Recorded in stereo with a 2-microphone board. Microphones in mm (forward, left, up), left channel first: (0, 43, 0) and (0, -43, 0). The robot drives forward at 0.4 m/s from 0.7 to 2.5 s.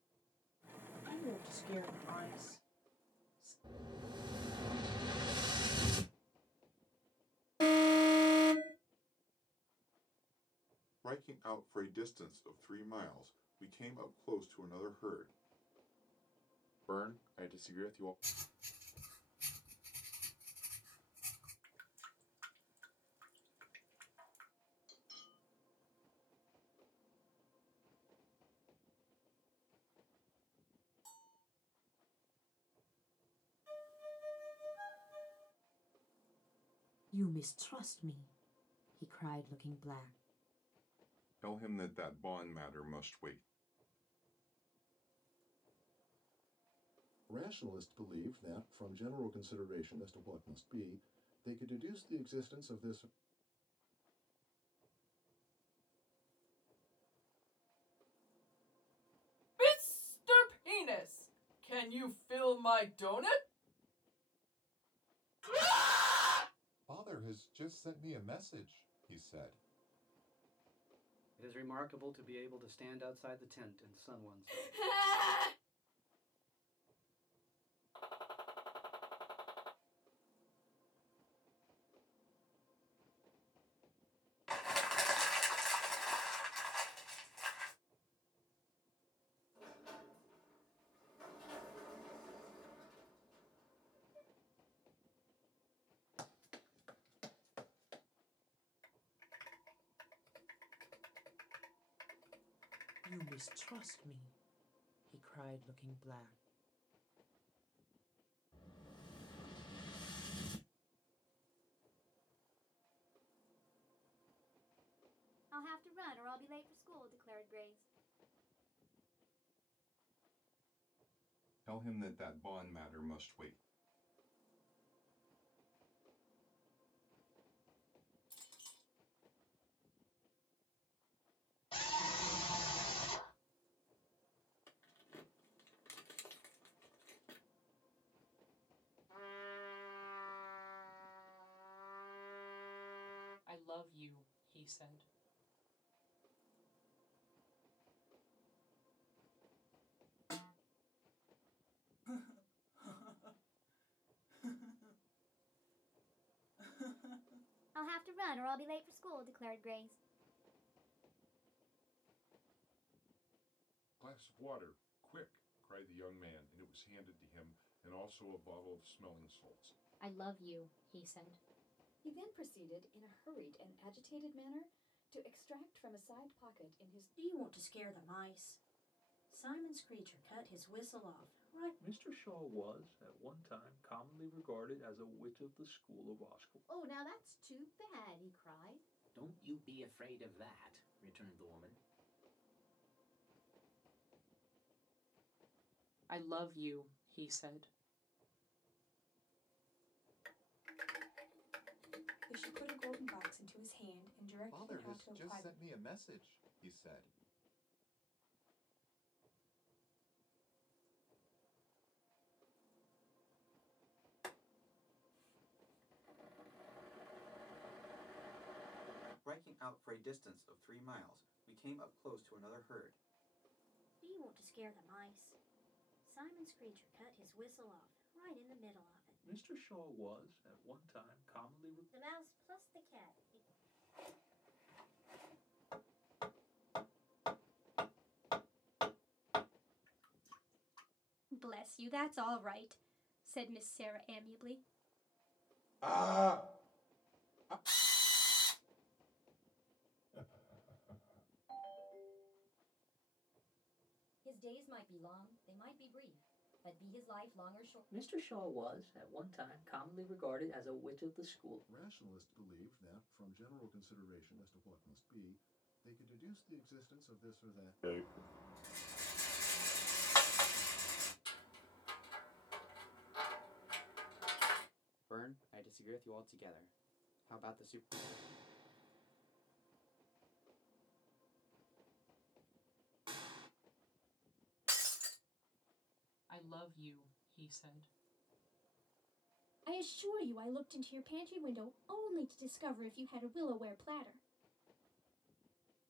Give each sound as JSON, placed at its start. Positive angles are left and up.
{"t": 1.0, "sound": "a woman speaking", "side_deg": 65, "distance_m": 1.3}
{"t": 3.6, "sound": "an explosion", "side_deg": -55, "distance_m": 0.8}
{"t": 7.6, "sound": "an alarm", "side_deg": 55, "distance_m": 1.7}
{"t": 11.0, "sound": "a man speaking", "side_deg": 50, "distance_m": 0.8}
{"t": 16.9, "sound": "a man speaking", "side_deg": 55, "distance_m": 0.7}
{"t": 18.2, "sound": "writing", "side_deg": -20, "distance_m": 1.6}
{"t": 21.6, "sound": "a running tap", "side_deg": -25, "distance_m": 0.8}
{"t": 24.9, "sound": "cutlery clinking", "side_deg": 50, "distance_m": 1.3}
{"t": 31.1, "sound": "a bell", "side_deg": 0, "distance_m": 1.4}
{"t": 33.7, "sound": "a violin", "side_deg": -20, "distance_m": 1.4}
{"t": 37.1, "sound": "a woman speaking", "side_deg": 35, "distance_m": 0.8}
{"t": 41.4, "sound": "a man speaking", "side_deg": 25, "distance_m": 0.6}
{"t": 47.3, "sound": "a man speaking", "side_deg": -70, "distance_m": 0.7}
{"t": 59.6, "sound": "a shout", "side_deg": 85, "distance_m": 1.5}
{"t": 65.4, "sound": "a scream", "side_deg": -10, "distance_m": 1.6}
{"t": 66.9, "sound": "a man speaking", "side_deg": -80, "distance_m": 0.7}
{"t": 71.4, "sound": "a man speaking", "side_deg": -15, "distance_m": 0.8}
{"t": 74.5, "sound": "a gasp", "side_deg": 60, "distance_m": 1.4}
{"t": 78.0, "sound": "a gunshot", "side_deg": 55, "distance_m": 0.6}
{"t": 84.5, "sound": "crushing", "side_deg": 5, "distance_m": 0.6}
{"t": 89.5, "sound": "a sliding door", "side_deg": 5, "distance_m": 1.1}
{"t": 96.2, "sound": "running footsteps", "side_deg": -25, "distance_m": 1.7}
{"t": 98.8, "sound": "typing on a keyboard", "side_deg": 45, "distance_m": 1.8}
{"t": 103.0, "sound": "a woman speaking", "side_deg": 0, "distance_m": 0.5}
{"t": 108.5, "sound": "an explosion", "side_deg": 55, "distance_m": 0.8}
{"t": 115.5, "sound": "a woman speaking", "side_deg": -20, "distance_m": 0.9}
{"t": 121.7, "sound": "a man speaking", "side_deg": -5, "distance_m": 1.6}
{"t": 128.3, "sound": "a clink", "side_deg": 65, "distance_m": 1.8}
{"t": 131.7, "sound": "a scream", "side_deg": 80, "distance_m": 1.5}
{"t": 134.7, "sound": "keys jangling", "side_deg": 30, "distance_m": 0.7}
{"t": 139.1, "sound": "a trumpet", "side_deg": 45, "distance_m": 1.5}
{"t": 143.5, "sound": "a woman speaking", "side_deg": 75, "distance_m": 1.5}
{"t": 150.3, "sound": "a snare drum", "side_deg": 30, "distance_m": 2.0}
{"t": 152.1, "sound": "laughter", "side_deg": 35, "distance_m": 1.2}
{"t": 157.8, "sound": "a woman speaking", "side_deg": -20, "distance_m": 0.6}
{"t": 164.0, "sound": "a man speaking", "side_deg": 75, "distance_m": 1.2}
{"t": 170.0, "sound": "a woman speaking", "side_deg": 20, "distance_m": 0.6}
{"t": 172.0, "sound": "a woman speaking", "side_deg": 65, "distance_m": 1.3}
{"t": 177.2, "sound": "a woman speaking", "side_deg": 75, "distance_m": 1.6}
{"t": 181.8, "sound": "a man speaking", "side_deg": 15, "distance_m": 0.9}
{"t": 186.7, "sound": "a woman speaking", "side_deg": 50, "distance_m": 1.0}
{"t": 189.2, "sound": "a man speaking", "side_deg": -5, "distance_m": 0.9}
{"t": 196.1, "sound": "a woman speaking", "side_deg": -35, "distance_m": 0.5}
{"t": 200.2, "sound": "typing on a keyboard", "side_deg": -5, "distance_m": 0.9}
{"t": 202.3, "sound": "a woman speaking", "side_deg": 80, "distance_m": 1.5}
{"t": 204.5, "sound": "a man speaking", "side_deg": 65, "distance_m": 0.8}
{"t": 214.2, "sound": "boiling", "side_deg": 5, "distance_m": 1.2}
{"t": 219.2, "sound": "a man speaking", "side_deg": 50, "distance_m": 1.4}
{"t": 224.0, "sound": "a woman speaking", "side_deg": -15, "distance_m": 1.0}
{"t": 229.2, "sound": "a man speaking", "side_deg": 5, "distance_m": 1.1}
{"t": 231.9, "sound": "a woman speaking", "side_deg": -25, "distance_m": 1.1}
{"t": 233.5, "sound": "a drawer", "side_deg": -5, "distance_m": 1.8}
{"t": 235.7, "sound": "hammering", "side_deg": 55, "distance_m": 2.0}
{"t": 239.9, "sound": "a running tap", "side_deg": 60, "distance_m": 2.0}
{"t": 241.3, "sound": "a woman speaking", "side_deg": -10, "distance_m": 0.7}
{"t": 245.8, "sound": "a scream", "side_deg": 5, "distance_m": 1.1}
{"t": 247.7, "sound": "a drill", "side_deg": 55, "distance_m": 1.2}
{"t": 250.1, "sound": "laughter", "side_deg": 50, "distance_m": 1.7}
{"t": 251.5, "sound": "a ringtone", "side_deg": 60, "distance_m": 1.9}
{"t": 254.2, "sound": "a woman speaking", "side_deg": 70, "distance_m": 1.0}
{"t": 257.9, "sound": "a man speaking", "side_deg": -5, "distance_m": 1.1}
{"t": 261.7, "sound": "a man speaking", "side_deg": 50, "distance_m": 1.1}
{"t": 267.8, "sound": "a rattle", "side_deg": 35, "distance_m": 1.3}
{"t": 271.2, "sound": "scissors", "side_deg": 60, "distance_m": 1.4}
{"t": 275.1, "sound": "a man speaking", "side_deg": 80, "distance_m": 0.5}
{"t": 277.9, "sound": "a pop", "side_deg": -70, "distance_m": 0.8}
{"t": 284.7, "sound": "breaking glass", "side_deg": -25, "distance_m": 1.4}
{"t": 286.3, "sound": "a woman speaking", "side_deg": 65, "distance_m": 2.0}
{"t": 289.7, "sound": "a woman speaking", "side_deg": -65, "distance_m": 0.8}